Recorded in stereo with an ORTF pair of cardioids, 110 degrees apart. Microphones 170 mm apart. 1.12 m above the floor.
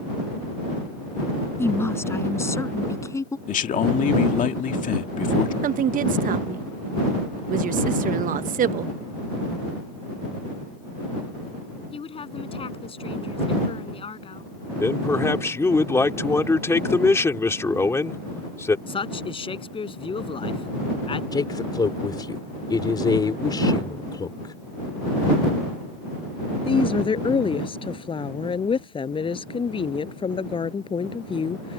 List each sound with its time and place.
1.6 s a woman speaking: 15° left; by 3.4 s 20° left
3.5 s a man speaking: 50° left
5.6 s a woman speaking: 50° right
11.9 s a woman speaking: 35° left
14.8 s a man speaking: 15° left
18.9 s a man speaking: 30° left
21.3 s a man speaking: 25° left
26.6 s a woman speaking: 30° left